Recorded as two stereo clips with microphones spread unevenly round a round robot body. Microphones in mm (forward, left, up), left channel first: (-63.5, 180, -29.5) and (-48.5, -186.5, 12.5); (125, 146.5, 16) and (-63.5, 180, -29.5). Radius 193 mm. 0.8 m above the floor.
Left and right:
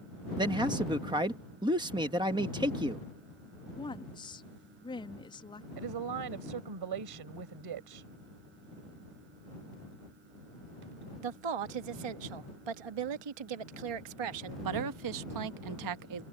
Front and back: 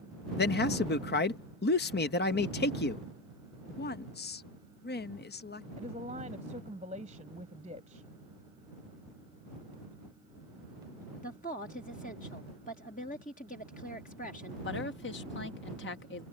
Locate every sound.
0.4 s a man speaking: 5° right
3.8 s a woman speaking: 25° left
5.8 s a woman speaking: 115° right
11.2 s a woman speaking: 80° right
14.7 s a woman speaking: 50° right